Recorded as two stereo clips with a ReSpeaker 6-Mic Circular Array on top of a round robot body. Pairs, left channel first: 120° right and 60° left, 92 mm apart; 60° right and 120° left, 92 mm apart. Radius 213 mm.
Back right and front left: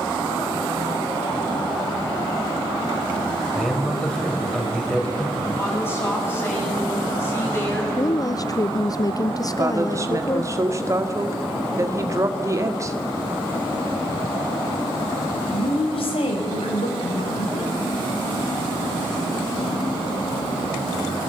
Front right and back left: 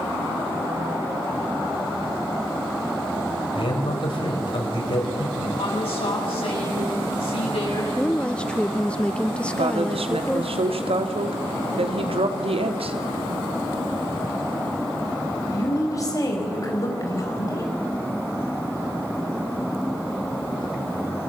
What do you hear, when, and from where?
3.5 s a man speaking: 40° right, 5.5 m
5.6 s a woman speaking: 55° right, 8 m
8.0 s a woman speaking: 135° right, 0.9 m
9.6 s a woman speaking: 115° left, 1.8 m
15.5 s a woman speaking: 115° right, 4.5 m